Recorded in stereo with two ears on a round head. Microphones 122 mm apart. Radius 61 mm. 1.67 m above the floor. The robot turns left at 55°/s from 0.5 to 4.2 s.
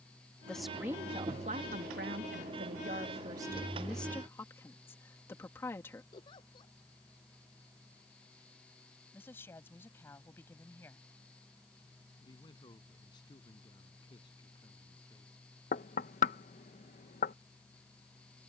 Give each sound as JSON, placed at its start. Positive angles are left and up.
{"t": 0.5, "sound": "a woman speaking", "azimuth_deg": 5}
{"t": 6.1, "sound": "a giggle", "side_deg": 30}
{"t": 9.1, "sound": "a woman speaking", "side_deg": 15}
{"t": 12.2, "sound": "a man speaking", "side_deg": 30}
{"t": 15.7, "sound": "knocking", "side_deg": 55}